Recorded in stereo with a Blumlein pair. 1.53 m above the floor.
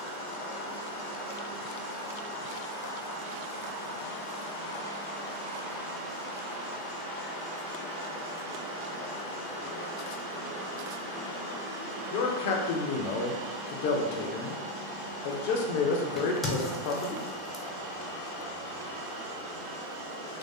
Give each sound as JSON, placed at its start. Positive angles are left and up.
{"t": 12.1, "sound": "a man speaking", "azimuth_deg": 50, "distance_m": 0.5}
{"t": 16.2, "sound": "a crack", "azimuth_deg": 15, "distance_m": 0.7}